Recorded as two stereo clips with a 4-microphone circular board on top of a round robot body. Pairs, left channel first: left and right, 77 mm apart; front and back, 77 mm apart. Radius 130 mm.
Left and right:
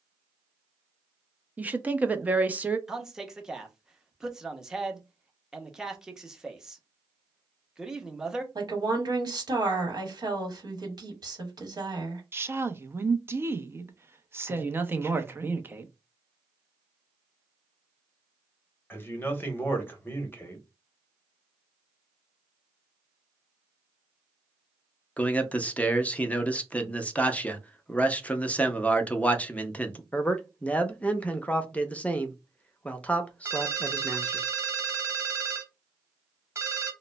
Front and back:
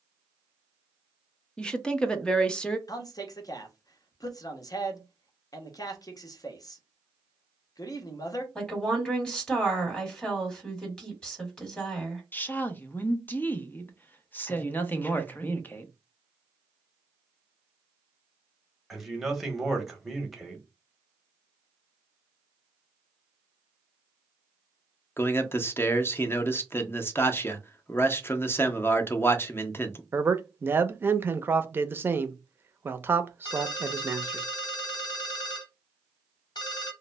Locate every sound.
1.6 s a woman speaking: 60° right, 0.6 m
2.9 s a man speaking: 10° right, 0.9 m
8.6 s a woman speaking: 75° right, 1.6 m
12.3 s a woman speaking: 50° right, 0.6 m
14.5 s a man speaking: 45° right, 0.7 m
18.9 s a man speaking: 95° left, 1.1 m
25.2 s a man speaking: 30° left, 0.7 m
30.1 s a man speaking: 145° left, 0.6 m
33.5 s a ringtone: 35° right, 1.1 m